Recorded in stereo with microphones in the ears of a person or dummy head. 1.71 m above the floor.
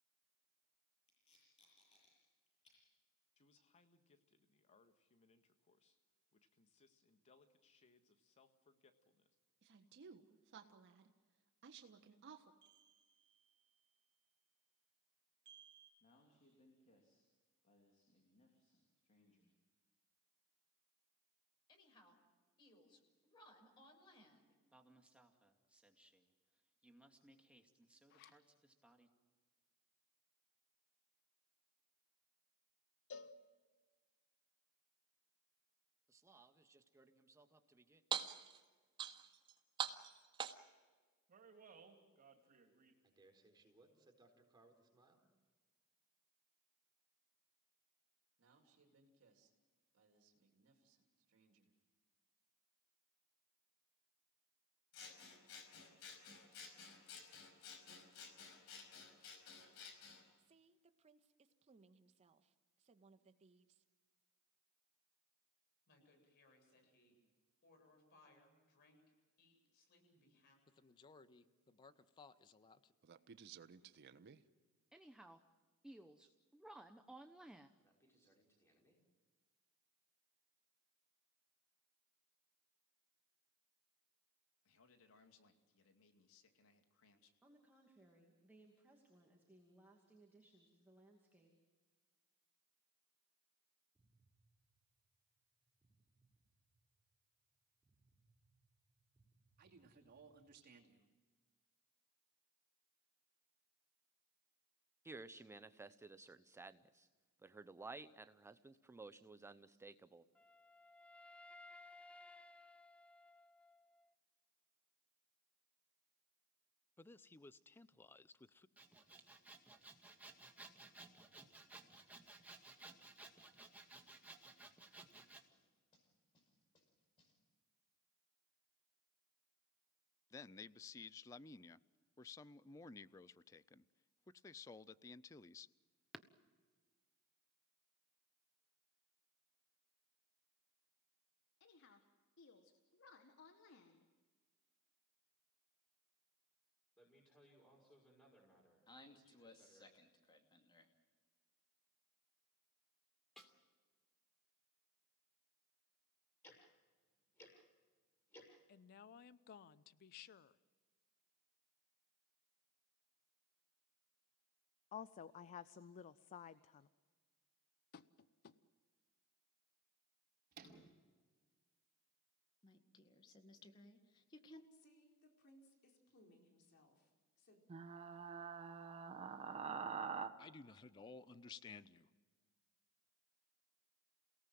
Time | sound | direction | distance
1.1 | tape being pulled | 35° left (ahead or behind) | 8.5 m
3.4 | a man speaking | 40° left (ahead or behind) | 1.5 m
9.6 | a woman speaking | 65° right (ahead or behind) | 1.4 m
12.6 | a chime | 65° right (ahead or behind) | 2.5 m
16.0 | a man speaking | 40° left (ahead or behind) | 3.5 m
21.7 | a woman speaking | 25° left (ahead or behind) | 6.5 m
24.7 | a man speaking | 5° right (ahead or behind) | 2.5 m
28.1 | a zipper | 60° left (ahead or behind) | 1.2 m
33.1 | a cowbell | 75° left (ahead or behind) | 1.4 m
36.1 | a man speaking | 15° right (ahead or behind) | 1.7 m
38.1 | hammering | 25° right (ahead or behind) | 1.7 m
41.3 | a man speaking | 45° right (ahead or behind) | 3.5 m
43.0 | a man speaking | 20° right (ahead or behind) | 4.5 m
48.4 | a man speaking | 85° right | 3.5 m
54.9 | scissors | 75° left (ahead or behind) | 5.5 m
60.4 | a woman speaking | 35° right (ahead or behind) | 1.6 m
65.9 | a woman speaking | 60° left (ahead or behind) | 8.5 m
70.7 | a man speaking | 30° left (ahead or behind) | 1.2 m
73.0 | a man speaking | 60° right (ahead or behind) | 1.2 m
74.9 | a woman speaking | 5° right (ahead or behind) | 1.0 m
77.8 | a man speaking | 20° left (ahead or behind) | 6 m
84.7 | a man speaking | 85° left | 2.5 m
87.4 | a woman speaking | 10° right (ahead or behind) | 2.5 m
94.0 | an explosion | 10° right (ahead or behind) | 5.5 m
99.6 | a man speaking | 50° right (ahead or behind) | 2.5 m
105.0 | a man speaking | 10° right (ahead or behind) | 0.9 m
110.3 | a flute | 10° left (ahead or behind) | 0.5 m
117.0 | a man speaking | 15° left (ahead or behind) | 0.6 m
118.8 | sawing | 10° right (ahead or behind) | 2 m
125.5 | knocking | 35° left (ahead or behind) | 5.5 m
130.3 | a man speaking | 20° left (ahead or behind) | 0.6 m
136.1 | tapping | centre (ahead or behind) | 1.1 m
141.6 | a woman speaking | 70° left (ahead or behind) | 1.7 m
147.0 | a man speaking | 10° left (ahead or behind) | 6 m
148.9 | a man speaking | 30° left (ahead or behind) | 2.5 m
153.4 | a snare drum | 5° left (ahead or behind) | 3 m
156.4 | ticking | 15° left (ahead or behind) | 7 m
158.7 | a woman speaking | 60° left (ahead or behind) | 0.7 m
164.9 | a woman speaking | 45° left (ahead or behind) | 0.5 m
167.9 | tapping | 55° left (ahead or behind) | 0.8 m
170.5 | a sliding door | 50° right (ahead or behind) | 6 m
172.6 | a woman speaking | 25° left (ahead or behind) | 2 m
174.7 | a woman speaking | 60° left (ahead or behind) | 4.5 m
177.7 | frying | 35° right (ahead or behind) | 1.3 m
180.4 | a man speaking | 25° left (ahead or behind) | 0.9 m